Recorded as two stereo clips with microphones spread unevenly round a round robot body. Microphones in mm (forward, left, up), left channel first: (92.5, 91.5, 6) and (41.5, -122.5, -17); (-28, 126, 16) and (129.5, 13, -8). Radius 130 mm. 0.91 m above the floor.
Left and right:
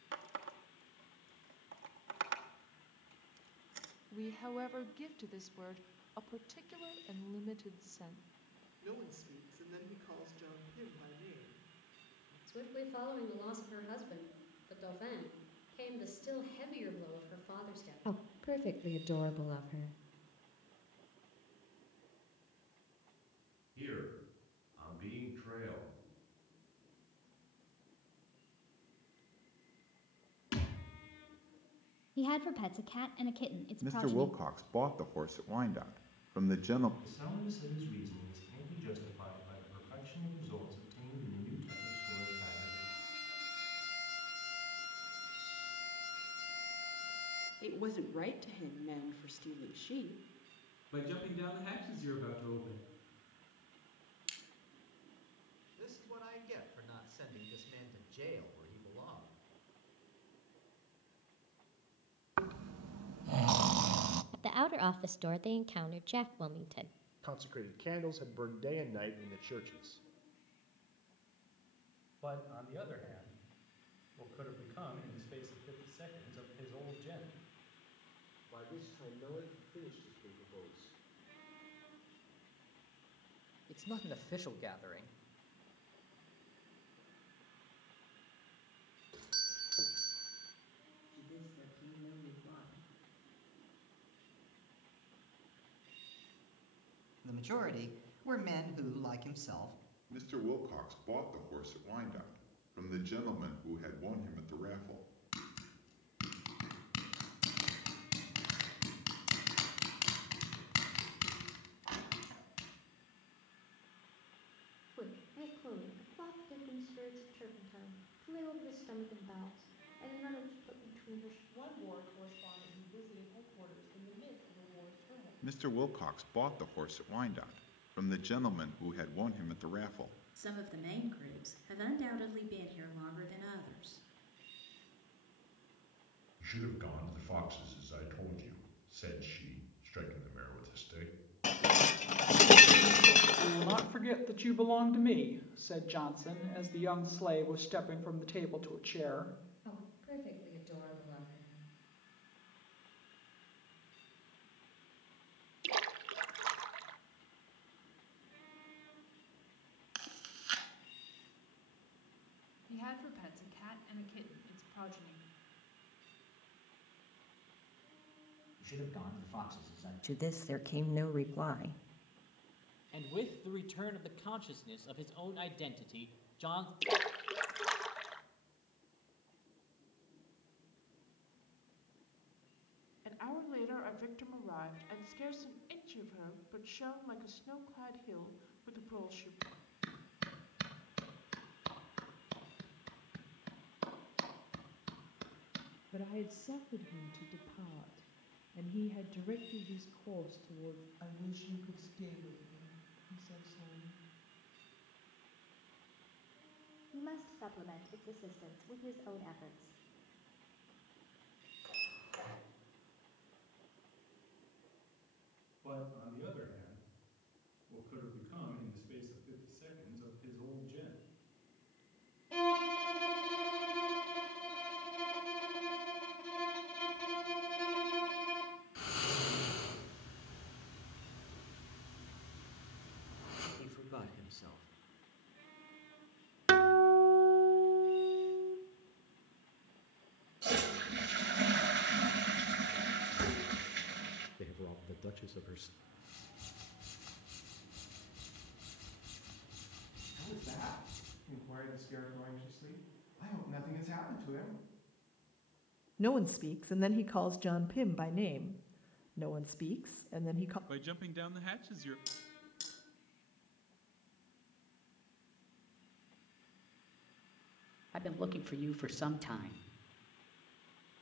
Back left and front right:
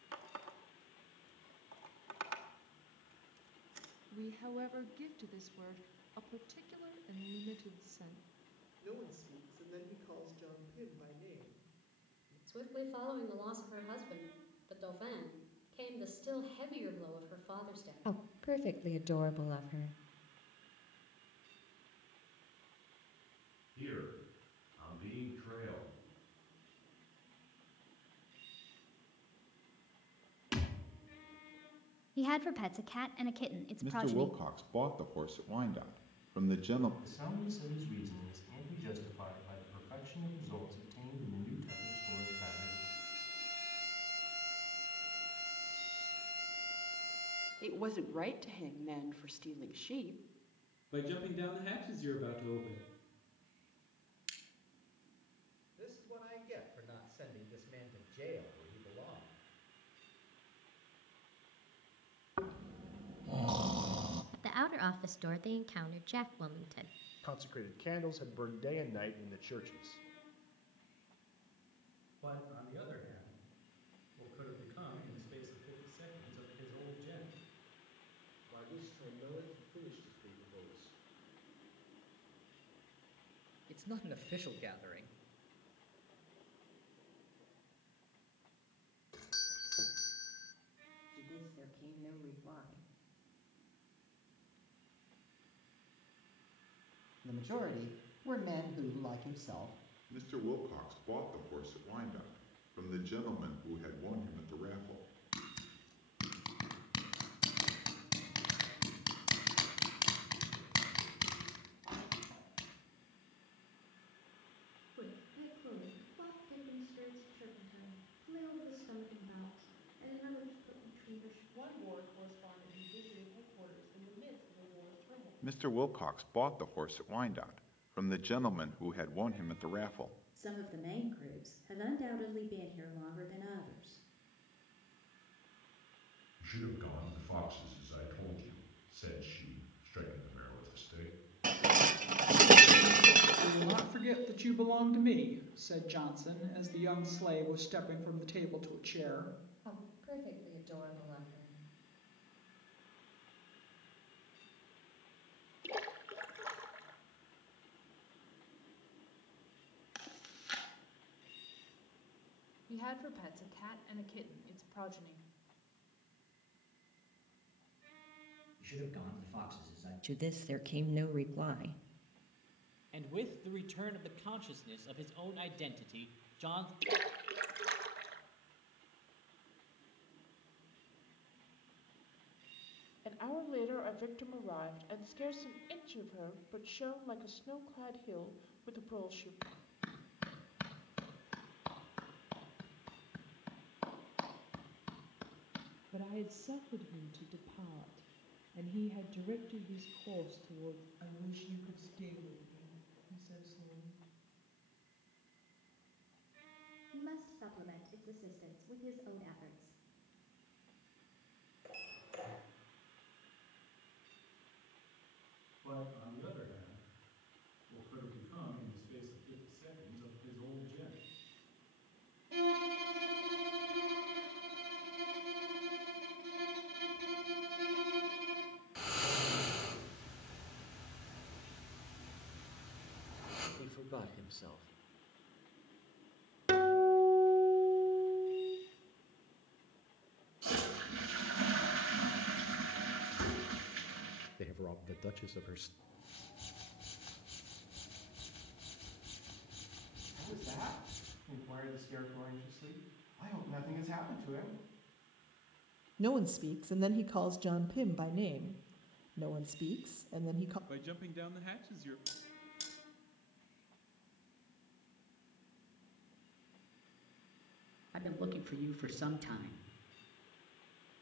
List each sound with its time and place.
0.1 s a running tap: 70° right, 1.1 m
4.1 s a woman speaking: 15° right, 1.1 m
8.8 s a woman speaking: 80° right, 2.5 m
12.5 s a woman speaking: 25° left, 4 m
18.1 s a woman speaking: 120° left, 0.8 m
23.8 s a man speaking: 70° right, 7 m
30.5 s a thud: 55° left, 3.5 m
32.2 s a woman speaking: 35° left, 0.5 m
33.8 s a man speaking: 45° right, 0.7 m
37.0 s a man speaking: 70° left, 7 m
41.7 s a violin: 40° left, 3 m
47.6 s a woman speaking: 45° left, 1.8 m
50.9 s a man speaking: 90° left, 2.5 m
54.3 s a crack: 40° right, 2 m
55.8 s a man speaking: 90° right, 2.5 m
62.4 s snoring: 105° right, 0.5 m
64.3 s a woman speaking: 45° right, 0.5 m
67.2 s a man speaking: 150° right, 0.7 m
72.2 s a man speaking: 20° right, 5.5 m
78.5 s a man speaking: 5° left, 3 m
83.7 s a man speaking: straight ahead, 1.3 m
89.1 s a doorbell: 145° right, 0.7 m
91.1 s a woman speaking: 45° left, 3 m
97.2 s a man speaking: 110° right, 1.5 m
100.1 s a man speaking: 65° right, 2.5 m
105.3 s tapping: 75° left, 3 m
111.8 s crushing: 105° right, 2 m
115.0 s a woman speaking: 15° right, 2.5 m
121.5 s a woman speaking: 15° left, 5 m
125.4 s a man speaking: 60° left, 0.7 m
130.4 s a woman speaking: 115° right, 2 m
136.4 s a man speaking: 70° right, 4.5 m
141.4 s dishes clattering: 15° left, 0.6 m
143.4 s a woman speaking: 5° right, 2.5 m
149.7 s a woman speaking: 30° left, 6.5 m
155.6 s a splash: 120° right, 0.5 m
159.9 s chewing: 120° right, 1.5 m
162.7 s a woman speaking: 75° left, 1.7 m
168.6 s a man speaking: 5° left, 6 m
170.0 s a woman speaking: 5° right, 1.0 m
172.9 s a man speaking: 10° left, 1.4 m
176.8 s a splash: 15° right, 1.0 m
183.1 s a woman speaking: 80° left, 1.5 m
189.4 s a clap: 130° right, 0.9 m
195.9 s a woman speaking: 20° left, 1.2 m
201.0 s a woman speaking: straight ahead, 5 m
206.9 s a woman speaking: 5° right, 2.0 m
211.7 s a sliding door: 105° right, 2.5 m
215.6 s a man speaking: 50° right, 7.5 m
222.3 s a violin: 10° right, 2.5 m
228.8 s snoring: 50° left, 6 m
233.6 s a man speaking: 75° left, 1.5 m
236.5 s a guitar: 95° right, 0.8 m
240.4 s a toilet flushing: 65° right, 1.3 m
244.4 s a man speaking: 120° left, 0.6 m
245.8 s a whoosh: 80° left, 2 m
250.2 s a man speaking: 30° left, 5.5 m
256.0 s a woman speaking: 10° right, 0.8 m
260.7 s a man speaking: 80° right, 0.7 m
262.1 s a bell: 20° left, 6.5 m
267.9 s a man speaking: 15° right, 2 m